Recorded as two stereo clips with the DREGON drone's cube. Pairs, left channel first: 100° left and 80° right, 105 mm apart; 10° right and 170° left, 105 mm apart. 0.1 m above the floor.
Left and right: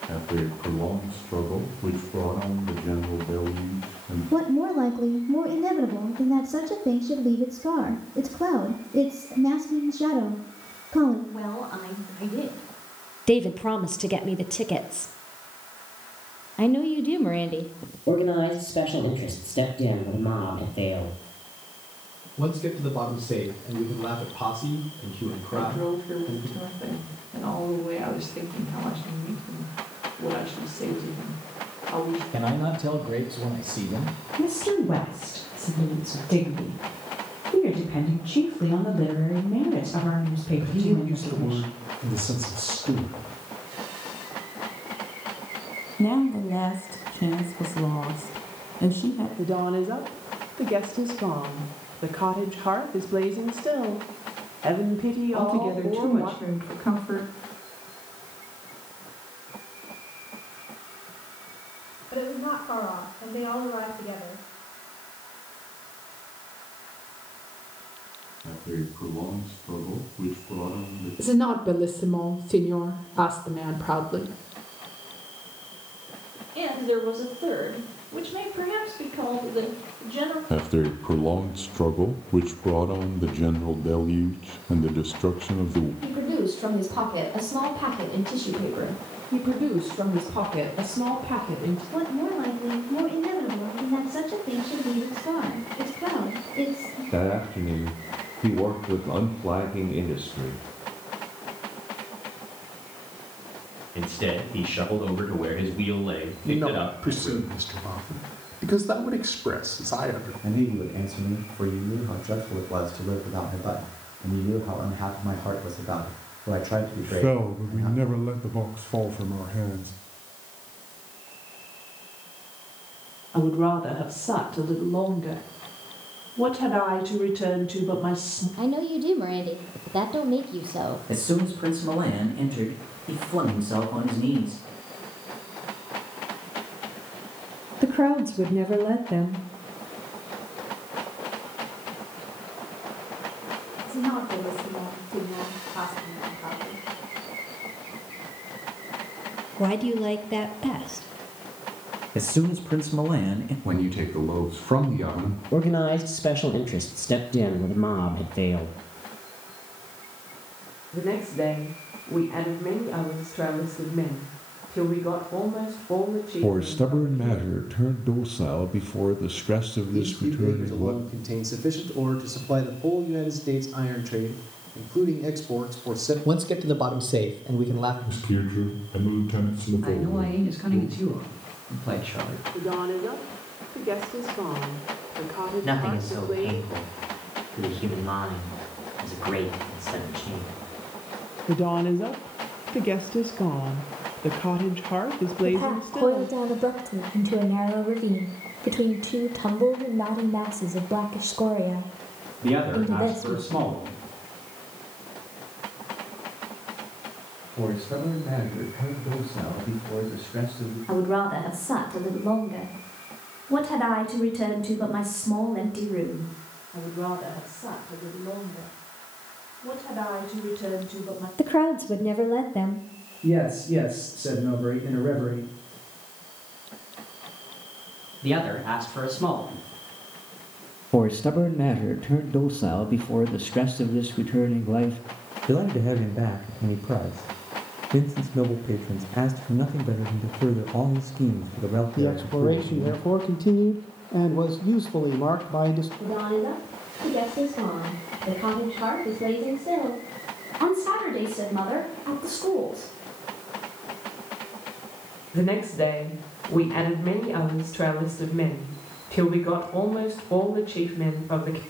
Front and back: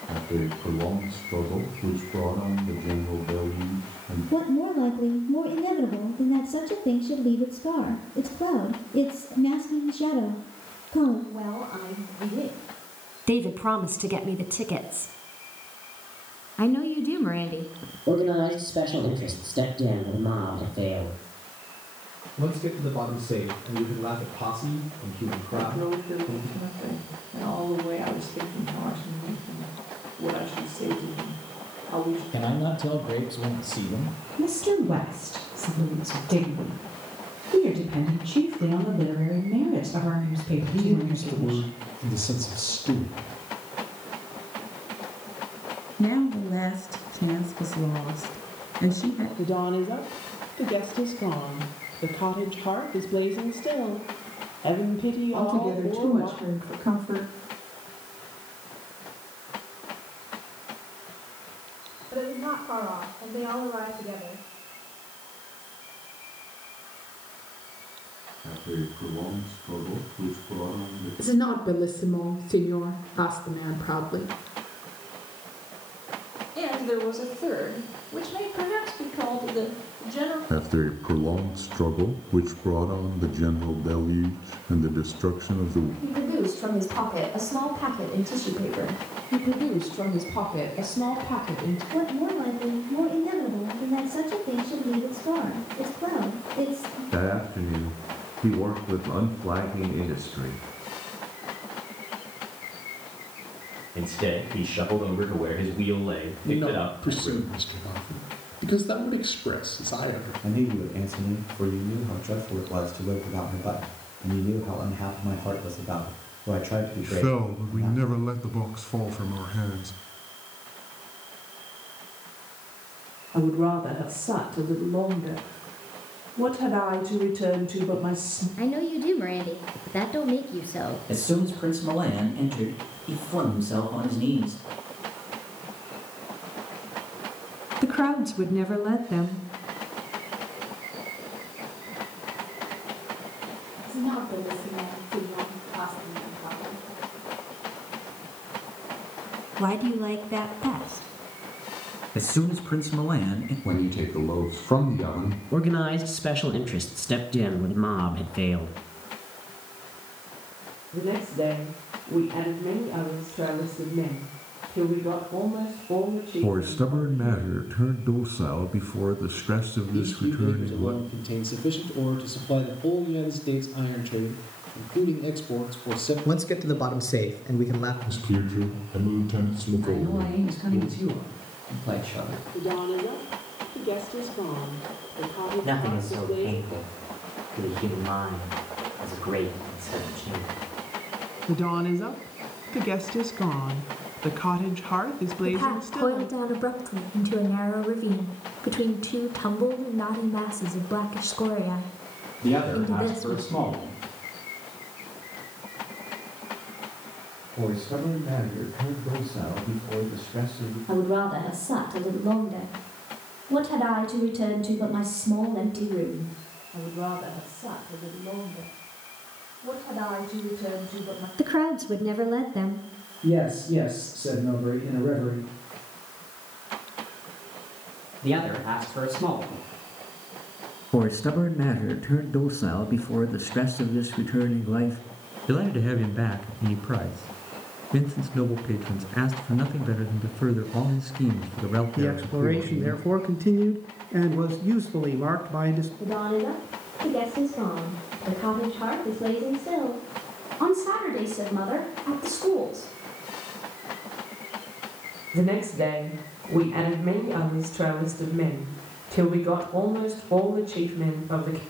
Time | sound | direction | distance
0.1 | a man speaking | 150° right | 5 m
4.3 | a woman speaking | 25° right | 2.5 m
11.3 | a woman speaking | 175° left | 5.5 m
13.3 | a woman speaking | 165° left | 1.3 m
16.6 | a woman speaking | 40° left | 1.4 m
18.1 | a man speaking | 130° left | 6.5 m
22.4 | a man speaking | 165° right | 7.5 m
25.5 | a woman speaking | 165° right | 9.5 m
32.3 | a man speaking | 55° right | 3.5 m
34.4 | a woman speaking | 175° left | 4 m
40.6 | a man speaking | 75° right | 4.5 m
46.0 | a woman speaking | 40° left | 1.9 m
49.4 | a woman speaking | 45° right | 3 m
55.3 | a woman speaking | 175° right | 7 m
62.1 | a woman speaking | 130° left | 4 m
68.4 | a man speaking | 175° right | 8.5 m
71.2 | a woman speaking | 15° left | 2.0 m
76.5 | a woman speaking | 95° right | 5.5 m
80.5 | a man speaking | 165° right | 1.4 m
86.0 | a woman speaking | 125° right | 5.5 m
89.3 | a woman speaking | 75° right | 4 m
91.9 | a woman speaking | 160° right | 8.5 m
97.1 | a man speaking | 150° right | 1.8 m
104.0 | a man speaking | 150° right | 8 m
106.5 | a man speaking | 15° right | 2.5 m
110.4 | a man speaking | 125° right | 4 m
117.0 | a man speaking | 105° right | 1.4 m
123.3 | a woman speaking | 155° right | 8.5 m
128.6 | a woman speaking | 80° right | 2 m
131.1 | a man speaking | 115° right | 5.5 m
137.8 | a woman speaking | 100° right | 1.4 m
143.9 | a woman speaking | 165° right | 4.5 m
149.6 | a woman speaking | straight behind | 1.6 m
152.2 | a man speaking | 50° right | 1.4 m
153.7 | a man speaking | 70° right | 3.5 m
155.5 | a man speaking | 75° left | 1.3 m
160.9 | a woman speaking | 175° right | 3 m
166.4 | a man speaking | 160° right | 1.4 m
169.9 | a man speaking | 30° right | 3.5 m
176.2 | a man speaking | 60° right | 1.8 m
178.1 | a man speaking | 140° left | 5 m
179.8 | a man speaking | 160° right | 7 m
182.5 | a woman speaking | 30° right | 4 m
185.6 | a man speaking | 165° right | 9.5 m
191.5 | a woman speaking | 60° left | 1.1 m
195.4 | a woman speaking | 50° right | 2 m
202.4 | a man speaking | 85° right | 5 m
207.6 | a man speaking | 145° right | 7 m
210.9 | a woman speaking | 170° right | 5.5 m
216.7 | a woman speaking | 160° right | 7.5 m
221.4 | a woman speaking | 160° left | 1.7 m
223.2 | a man speaking | 150° right | 5 m
228.2 | a man speaking | 160° right | 9.5 m
230.9 | a man speaking | 35° left | 1.3 m
235.5 | a man speaking | 110° right | 1.6 m
242.0 | a man speaking | 115° left | 1.5 m
246.0 | a woman speaking | 105° right | 4.5 m
250.6 | a woman speaking | 130° right | 6 m
255.3 | a woman speaking | 165° left | 7 m